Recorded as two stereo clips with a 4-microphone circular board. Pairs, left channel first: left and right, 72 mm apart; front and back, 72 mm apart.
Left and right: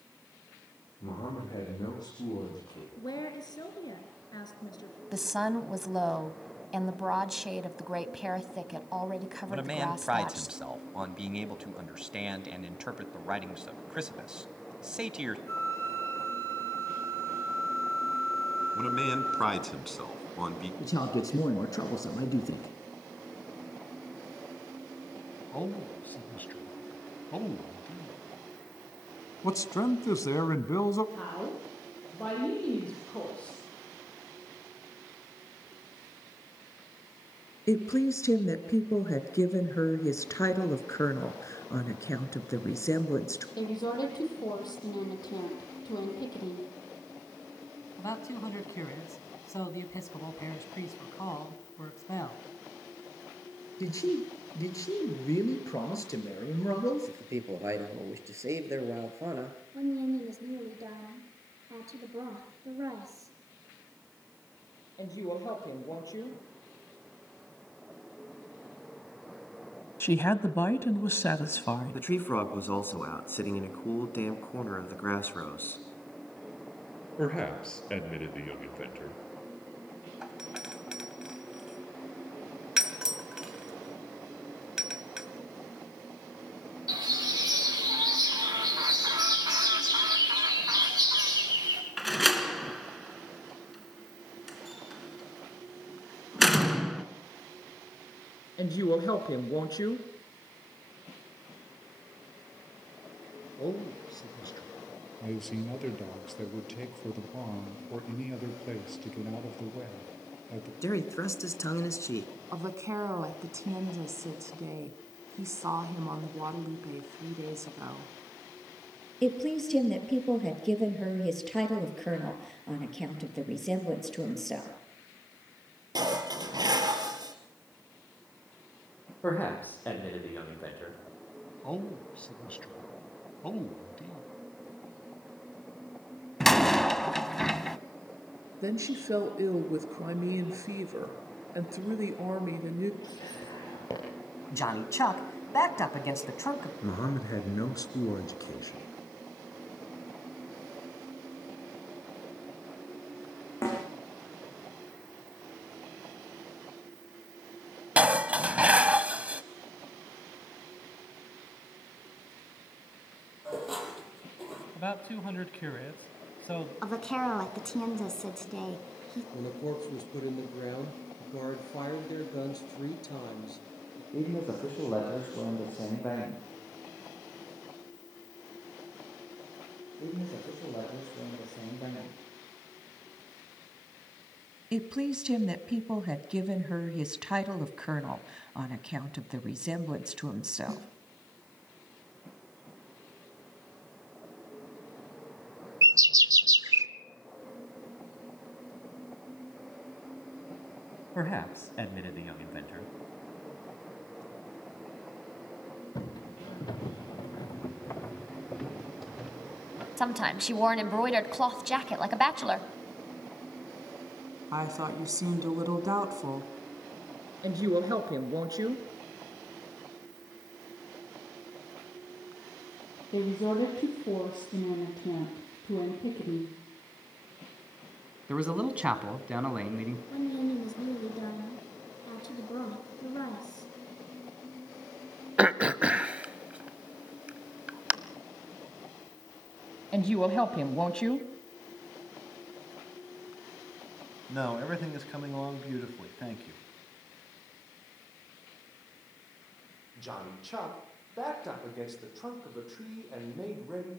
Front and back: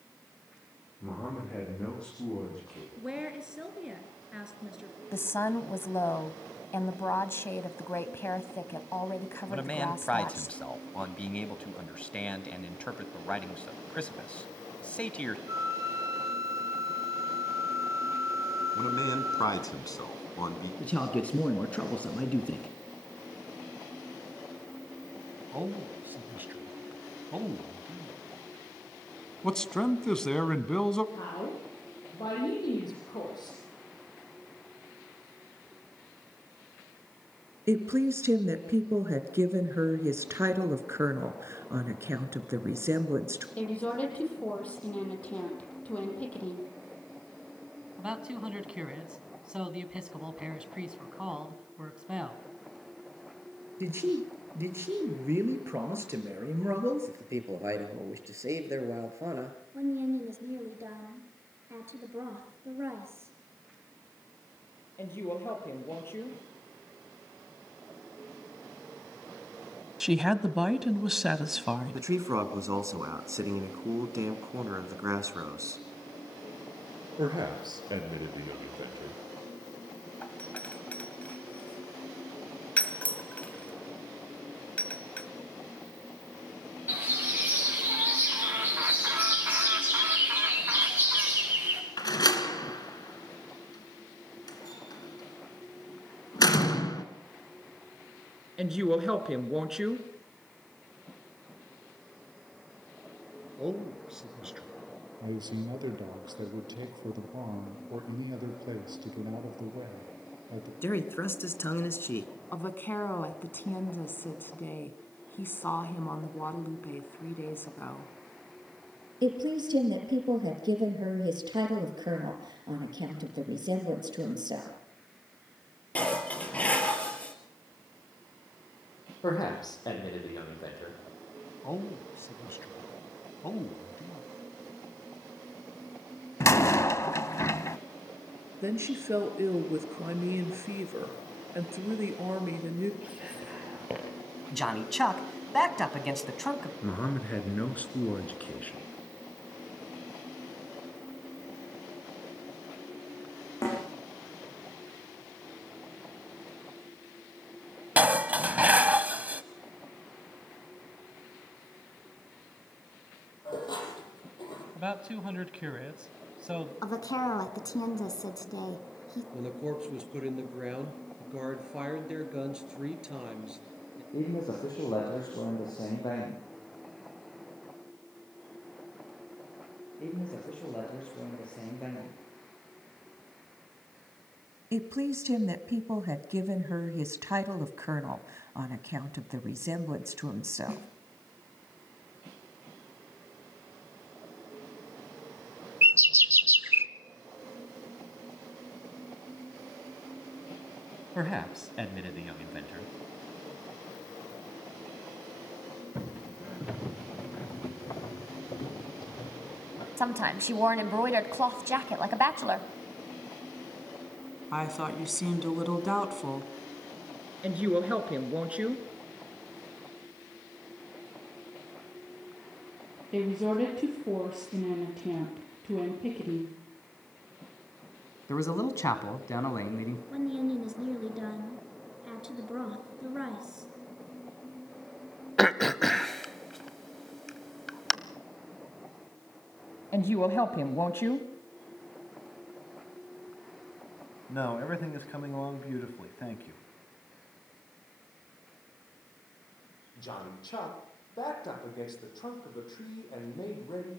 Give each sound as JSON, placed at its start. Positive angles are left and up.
{"t": 1.0, "sound": "a man speaking", "azimuth_deg": 75, "distance_m": 9.0}
{"t": 3.0, "sound": "a woman speaking", "azimuth_deg": 100, "distance_m": 3.0}
{"t": 5.1, "sound": "a woman speaking", "azimuth_deg": -10, "distance_m": 1.2}
{"t": 9.5, "sound": "a man speaking", "azimuth_deg": -30, "distance_m": 1.2}
{"t": 15.5, "sound": "a flute", "azimuth_deg": 140, "distance_m": 3.0}
{"t": 18.8, "sound": "a man speaking", "azimuth_deg": 5, "distance_m": 2.0}
{"t": 20.8, "sound": "a man speaking", "azimuth_deg": 70, "distance_m": 2.0}
{"t": 25.5, "sound": "a man speaking", "azimuth_deg": 135, "distance_m": 1.9}
{"t": 29.4, "sound": "a man speaking", "azimuth_deg": 80, "distance_m": 1.5}
{"t": 31.1, "sound": "a woman speaking", "azimuth_deg": 15, "distance_m": 8.0}
{"t": 37.7, "sound": "a woman speaking", "azimuth_deg": 130, "distance_m": 2.5}
{"t": 43.6, "sound": "a woman speaking", "azimuth_deg": 70, "distance_m": 7.5}
{"t": 48.0, "sound": "a man speaking", "azimuth_deg": 110, "distance_m": 2.0}
{"t": 53.8, "sound": "a man speaking", "azimuth_deg": 125, "distance_m": 5.0}
{"t": 57.1, "sound": "a man speaking", "azimuth_deg": -135, "distance_m": 3.5}
{"t": 59.7, "sound": "a woman speaking", "azimuth_deg": -125, "distance_m": 4.5}
{"t": 65.0, "sound": "a woman speaking", "azimuth_deg": 55, "distance_m": 5.5}
{"t": 70.0, "sound": "a woman speaking", "azimuth_deg": 100, "distance_m": 1.1}
{"t": 71.9, "sound": "a man speaking", "azimuth_deg": 145, "distance_m": 2.0}
{"t": 77.2, "sound": "a man speaking", "azimuth_deg": 170, "distance_m": 4.0}
{"t": 80.2, "sound": "a doorbell", "azimuth_deg": -20, "distance_m": 1.9}
{"t": 86.9, "sound": "a bird", "azimuth_deg": -120, "distance_m": 4.0}
{"t": 92.0, "sound": "a door slam", "azimuth_deg": 0, "distance_m": 2.0}
{"t": 98.6, "sound": "a woman speaking", "azimuth_deg": 95, "distance_m": 2.5}
{"t": 103.6, "sound": "a man speaking", "azimuth_deg": 100, "distance_m": 3.5}
{"t": 105.2, "sound": "a man speaking", "azimuth_deg": 175, "distance_m": 4.0}
{"t": 110.8, "sound": "a man speaking", "azimuth_deg": 55, "distance_m": 1.9}
{"t": 112.5, "sound": "a woman speaking", "azimuth_deg": -55, "distance_m": 1.9}
{"t": 119.2, "sound": "a woman speaking", "azimuth_deg": 175, "distance_m": 5.0}
{"t": 126.0, "sound": "dishes clattering", "azimuth_deg": -70, "distance_m": 3.5}
{"t": 129.2, "sound": "a man speaking", "azimuth_deg": 25, "distance_m": 8.0}
{"t": 131.6, "sound": "a man speaking", "azimuth_deg": 30, "distance_m": 1.8}
{"t": 136.4, "sound": "a door slam", "azimuth_deg": 5, "distance_m": 0.8}
{"t": 138.6, "sound": "a woman speaking", "azimuth_deg": -130, "distance_m": 3.0}
{"t": 143.0, "sound": "whispering", "azimuth_deg": 110, "distance_m": 5.0}
{"t": 144.5, "sound": "a man speaking", "azimuth_deg": 85, "distance_m": 2.0}
{"t": 146.8, "sound": "a man speaking", "azimuth_deg": 70, "distance_m": 2.5}
{"t": 153.6, "sound": "a snare drum", "azimuth_deg": 45, "distance_m": 9.0}
{"t": 158.0, "sound": "dishes clattering", "azimuth_deg": -140, "distance_m": 0.9}
{"t": 163.4, "sound": "dishes clattering", "azimuth_deg": 0, "distance_m": 5.0}
{"t": 164.8, "sound": "a man speaking", "azimuth_deg": 125, "distance_m": 1.6}
{"t": 166.8, "sound": "a woman speaking", "azimuth_deg": 10, "distance_m": 2.0}
{"t": 169.3, "sound": "a man speaking", "azimuth_deg": 100, "distance_m": 3.5}
{"t": 174.1, "sound": "a man speaking", "azimuth_deg": 25, "distance_m": 6.0}
{"t": 180.0, "sound": "a man speaking", "azimuth_deg": 75, "distance_m": 6.0}
{"t": 184.7, "sound": "a woman speaking", "azimuth_deg": -160, "distance_m": 1.4}
{"t": 190.7, "sound": "a snare drum", "azimuth_deg": -120, "distance_m": 3.5}
{"t": 195.8, "sound": "a bird", "azimuth_deg": -125, "distance_m": 0.6}
{"t": 201.2, "sound": "a man speaking", "azimuth_deg": 100, "distance_m": 1.4}
{"t": 205.9, "sound": "footsteps", "azimuth_deg": 120, "distance_m": 2.5}
{"t": 210.0, "sound": "a woman speaking", "azimuth_deg": -170, "distance_m": 1.5}
{"t": 214.5, "sound": "a woman speaking", "azimuth_deg": -90, "distance_m": 2.0}
{"t": 217.4, "sound": "a woman speaking", "azimuth_deg": -110, "distance_m": 2.5}
{"t": 223.1, "sound": "a woman speaking", "azimuth_deg": 95, "distance_m": 5.0}
{"t": 228.3, "sound": "a man speaking", "azimuth_deg": -25, "distance_m": 2.0}
{"t": 230.1, "sound": "a woman speaking", "azimuth_deg": 100, "distance_m": 3.5}
{"t": 235.4, "sound": "throat clearing", "azimuth_deg": -80, "distance_m": 0.8}
{"t": 239.9, "sound": "a woman speaking", "azimuth_deg": 20, "distance_m": 1.2}
{"t": 244.3, "sound": "a man speaking", "azimuth_deg": 5, "distance_m": 1.7}
{"t": 249.9, "sound": "a man speaking", "azimuth_deg": 0, "distance_m": 8.5}